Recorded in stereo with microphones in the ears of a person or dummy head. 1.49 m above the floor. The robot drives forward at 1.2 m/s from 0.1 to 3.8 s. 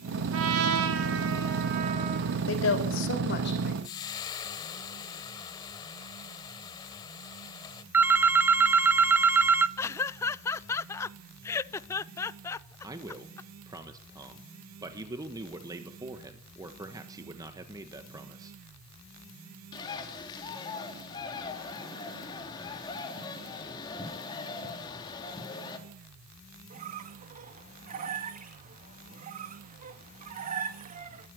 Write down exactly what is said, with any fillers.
They dealt with so much to me. I will, promised Tom, but he little knew what lay before him, or perhaps he would not have made that promise.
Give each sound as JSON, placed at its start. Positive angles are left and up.
{"t": 0.3, "sound": "a trumpet", "side_deg": -75, "distance_m": 1.7}
{"t": 2.5, "sound": "a woman speaking", "side_deg": 75, "distance_m": 3.5}
{"t": 3.8, "sound": "frying", "side_deg": 25, "distance_m": 1.6}
{"t": 7.9, "sound": "a phone ringing", "side_deg": -15, "distance_m": 0.6}
{"t": 9.8, "sound": "laughter", "side_deg": 10, "distance_m": 0.5}
{"t": 12.8, "sound": "a man speaking", "side_deg": -25, "distance_m": 1.4}
{"t": 19.7, "sound": "a bird", "side_deg": 25, "distance_m": 3.0}
{"t": 26.7, "sound": "a squeak", "side_deg": -35, "distance_m": 1.9}